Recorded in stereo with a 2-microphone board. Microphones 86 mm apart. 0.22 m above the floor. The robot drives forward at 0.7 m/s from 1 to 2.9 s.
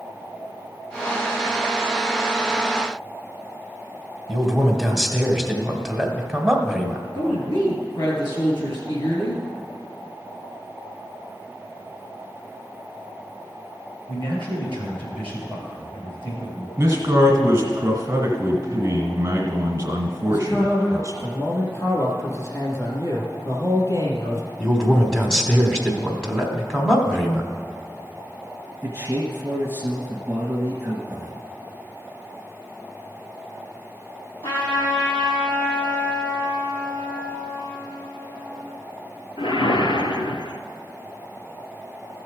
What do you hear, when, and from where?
4.3 s a man speaking: centre (ahead or behind), 1.4 m
7.2 s a woman speaking: 60° left (ahead or behind), 3.5 m
14.1 s a man speaking: 70° left (ahead or behind), 4 m
16.8 s a man speaking: 35° right (ahead or behind), 2 m
20.3 s a man speaking: 45° left (ahead or behind), 3.5 m
24.6 s a man speaking: 10° left (ahead or behind), 1.1 m
28.8 s a man speaking: 30° right (ahead or behind), 1.5 m
34.4 s a trumpet: 70° left (ahead or behind), 4.5 m
39.4 s a whoosh: 80° left, 0.6 m